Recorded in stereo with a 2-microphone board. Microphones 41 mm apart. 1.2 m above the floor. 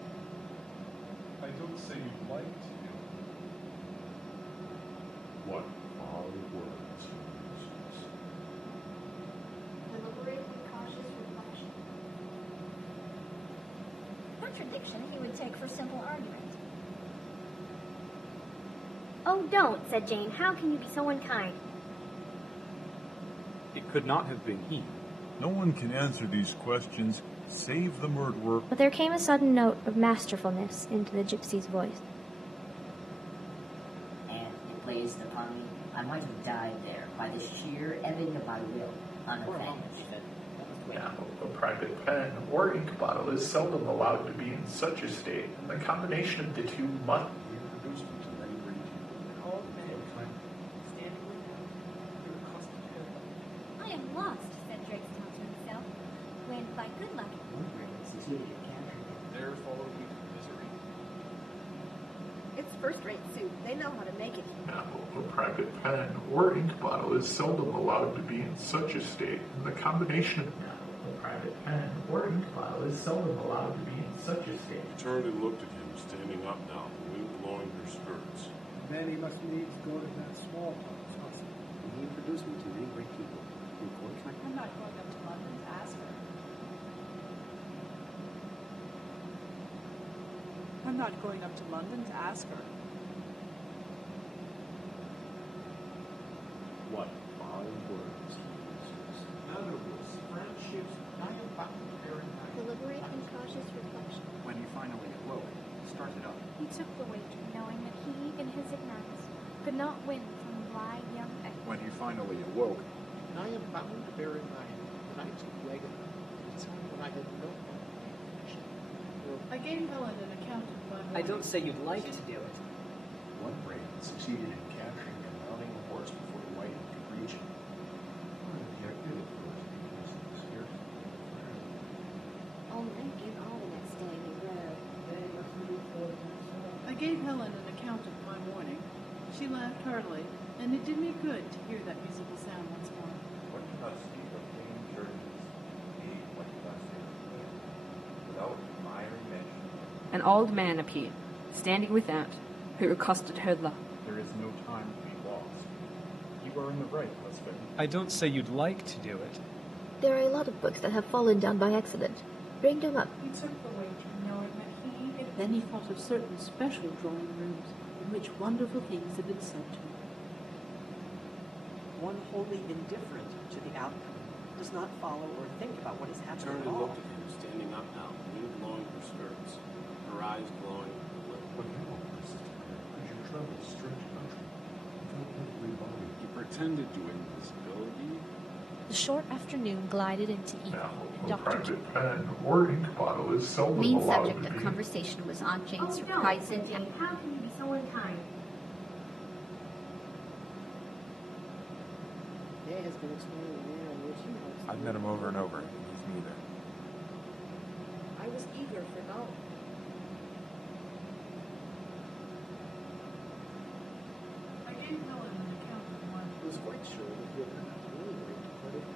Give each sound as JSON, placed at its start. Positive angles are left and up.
{"t": 1.4, "sound": "a man speaking", "side_deg": 5, "distance_m": 6.0}
{"t": 5.4, "sound": "a man speaking", "side_deg": 55, "distance_m": 2.5}
{"t": 9.9, "sound": "a woman speaking", "side_deg": 30, "distance_m": 9.5}
{"t": 14.4, "sound": "a woman speaking", "side_deg": 60, "distance_m": 1.6}
{"t": 19.2, "sound": "a woman speaking", "side_deg": 40, "distance_m": 1.1}
{"t": 23.8, "sound": "a man speaking", "side_deg": 50, "distance_m": 0.9}
{"t": 25.4, "sound": "a man speaking", "side_deg": 70, "distance_m": 0.6}
{"t": 28.7, "sound": "a woman speaking", "side_deg": -15, "distance_m": 0.7}
{"t": 34.3, "sound": "a man speaking", "side_deg": 50, "distance_m": 8.0}
{"t": 39.5, "sound": "a man speaking", "side_deg": 70, "distance_m": 2.5}
{"t": 40.9, "sound": "a man speaking", "side_deg": 10, "distance_m": 6.0}
{"t": 47.3, "sound": "a man speaking", "side_deg": -10, "distance_m": 5.0}
{"t": 49.3, "sound": "a woman speaking", "side_deg": 35, "distance_m": 5.5}
{"t": 53.8, "sound": "a woman speaking", "side_deg": 25, "distance_m": 1.6}
{"t": 57.5, "sound": "a man speaking", "side_deg": 60, "distance_m": 8.5}
{"t": 59.3, "sound": "a man speaking", "side_deg": -30, "distance_m": 3.0}
{"t": 62.6, "sound": "a woman speaking", "side_deg": 35, "distance_m": 1.6}
{"t": 64.7, "sound": "a man speaking", "side_deg": 30, "distance_m": 9.0}
{"t": 70.6, "sound": "a man speaking", "side_deg": 55, "distance_m": 5.0}
{"t": 74.9, "sound": "a man speaking", "side_deg": 0, "distance_m": 4.5}
{"t": 78.8, "sound": "a man speaking", "side_deg": 65, "distance_m": 3.5}
{"t": 81.8, "sound": "a man speaking", "side_deg": -5, "distance_m": 3.0}
{"t": 84.4, "sound": "a woman speaking", "side_deg": 10, "distance_m": 5.0}
{"t": 90.8, "sound": "a woman speaking", "side_deg": -75, "distance_m": 0.6}
{"t": 96.9, "sound": "a man speaking", "side_deg": 25, "distance_m": 1.4}
{"t": 99.3, "sound": "a man speaking", "side_deg": 30, "distance_m": 9.0}
{"t": 101.2, "sound": "a man speaking", "side_deg": 50, "distance_m": 8.5}
{"t": 102.6, "sound": "a woman speaking", "side_deg": -20, "distance_m": 1.7}
{"t": 104.4, "sound": "a man speaking", "side_deg": -35, "distance_m": 3.5}
{"t": 106.6, "sound": "a woman speaking", "side_deg": 15, "distance_m": 1.1}
{"t": 111.7, "sound": "a man speaking", "side_deg": -30, "distance_m": 1.6}
{"t": 113.3, "sound": "a man speaking", "side_deg": 5, "distance_m": 2.0}
{"t": 119.5, "sound": "a woman speaking", "side_deg": -5, "distance_m": 4.0}
{"t": 121.1, "sound": "a man speaking", "side_deg": 35, "distance_m": 2.0}
{"t": 123.3, "sound": "a man speaking", "side_deg": 10, "distance_m": 5.5}
{"t": 128.4, "sound": "a man speaking", "side_deg": 50, "distance_m": 10.0}
{"t": 132.7, "sound": "a woman speaking", "side_deg": -10, "distance_m": 3.5}
{"t": 134.9, "sound": "a man speaking", "side_deg": 60, "distance_m": 5.5}
{"t": 136.9, "sound": "a woman speaking", "side_deg": 5, "distance_m": 2.5}
{"t": 143.5, "sound": "a man speaking", "side_deg": 35, "distance_m": 5.0}
{"t": 150.1, "sound": "a woman speaking", "side_deg": -40, "distance_m": 0.6}
{"t": 154.1, "sound": "a man speaking", "side_deg": 65, "distance_m": 1.2}
{"t": 157.8, "sound": "a man speaking", "side_deg": 0, "distance_m": 0.5}
{"t": 160.0, "sound": "a woman speaking", "side_deg": 35, "distance_m": 0.5}
{"t": 163.2, "sound": "a woman speaking", "side_deg": 40, "distance_m": 7.0}
{"t": 165.4, "sound": "a woman speaking", "side_deg": -15, "distance_m": 2.5}
{"t": 172.0, "sound": "a man speaking", "side_deg": -20, "distance_m": 2.5}
{"t": 176.3, "sound": "a man speaking", "side_deg": -5, "distance_m": 4.0}
{"t": 181.6, "sound": "a man speaking", "side_deg": -10, "distance_m": 4.0}
{"t": 186.2, "sound": "a man speaking", "side_deg": -60, "distance_m": 1.5}
{"t": 188.9, "sound": "a woman speaking", "side_deg": 15, "distance_m": 0.5}
{"t": 190.7, "sound": "a man speaking", "side_deg": 45, "distance_m": 8.5}
{"t": 193.8, "sound": "a woman speaking", "side_deg": 10, "distance_m": 1.5}
{"t": 195.8, "sound": "a woman speaking", "side_deg": 55, "distance_m": 9.5}
{"t": 202.7, "sound": "a man speaking", "side_deg": -10, "distance_m": 2.0}
{"t": 204.7, "sound": "a man speaking", "side_deg": 50, "distance_m": 0.5}
{"t": 208.2, "sound": "a woman speaking", "side_deg": -45, "distance_m": 3.5}
{"t": 214.7, "sound": "a woman speaking", "side_deg": 40, "distance_m": 9.5}
{"t": 216.4, "sound": "a man speaking", "side_deg": 30, "distance_m": 3.0}